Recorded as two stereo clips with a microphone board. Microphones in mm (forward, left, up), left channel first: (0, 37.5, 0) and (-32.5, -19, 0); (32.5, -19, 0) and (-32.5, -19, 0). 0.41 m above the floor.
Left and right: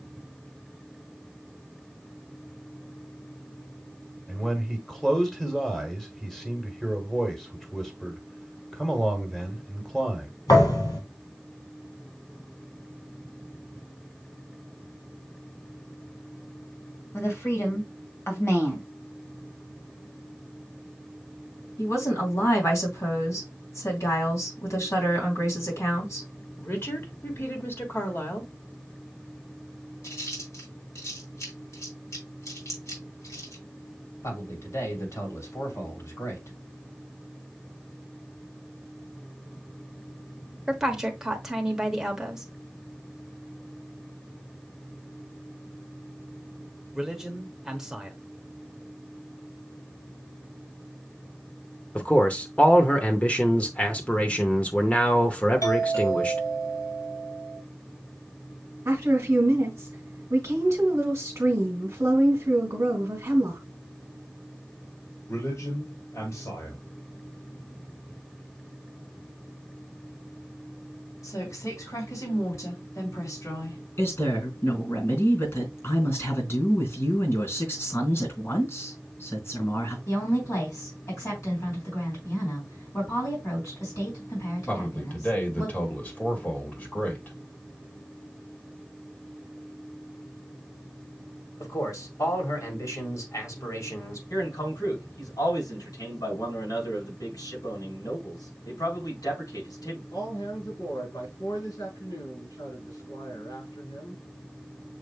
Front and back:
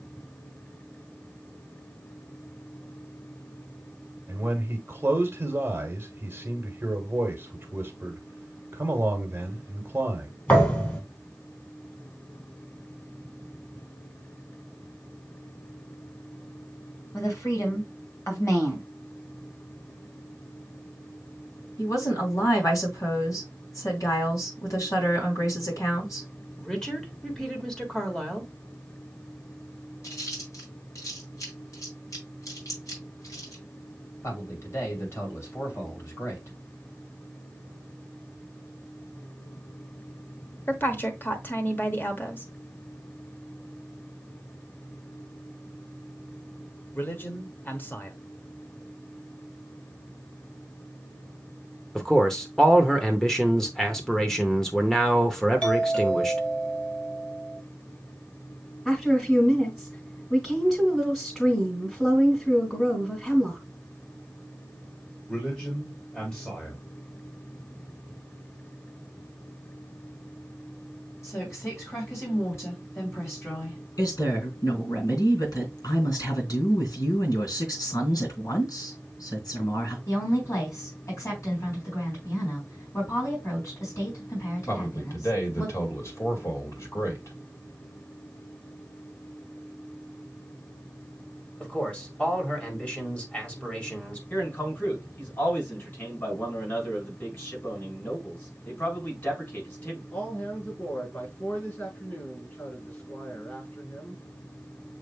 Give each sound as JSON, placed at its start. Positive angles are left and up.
{"t": 4.3, "sound": "a man speaking", "azimuth_deg": 145, "distance_m": 1.5}
{"t": 10.5, "sound": "a thud", "azimuth_deg": 60, "distance_m": 3.0}
{"t": 17.1, "sound": "a woman speaking", "azimuth_deg": 25, "distance_m": 2.0}
{"t": 21.8, "sound": "a woman speaking", "azimuth_deg": 25, "distance_m": 3.0}
{"t": 26.6, "sound": "a woman speaking", "azimuth_deg": 75, "distance_m": 1.5}
{"t": 30.0, "sound": "chewing", "azimuth_deg": 25, "distance_m": 3.5}
{"t": 34.2, "sound": "a man speaking", "azimuth_deg": 35, "distance_m": 2.5}
{"t": 40.7, "sound": "a woman speaking", "azimuth_deg": -40, "distance_m": 1.1}
{"t": 47.0, "sound": "a man speaking", "azimuth_deg": -40, "distance_m": 1.0}
{"t": 52.0, "sound": "a man speaking", "azimuth_deg": 70, "distance_m": 0.8}
{"t": 55.6, "sound": "a doorbell", "azimuth_deg": 65, "distance_m": 2.5}
{"t": 58.9, "sound": "a woman speaking", "azimuth_deg": -80, "distance_m": 1.5}
{"t": 65.3, "sound": "a man speaking", "azimuth_deg": 70, "distance_m": 2.0}
{"t": 71.2, "sound": "a woman speaking", "azimuth_deg": 40, "distance_m": 3.0}
{"t": 74.0, "sound": "a woman speaking", "azimuth_deg": 15, "distance_m": 3.5}
{"t": 80.1, "sound": "a woman speaking", "azimuth_deg": 35, "distance_m": 3.5}
{"t": 84.7, "sound": "a man speaking", "azimuth_deg": 5, "distance_m": 1.9}
{"t": 91.6, "sound": "a man speaking", "azimuth_deg": 65, "distance_m": 1.8}
{"t": 94.3, "sound": "a man speaking", "azimuth_deg": 50, "distance_m": 3.5}
{"t": 100.1, "sound": "a man speaking", "azimuth_deg": 55, "distance_m": 4.0}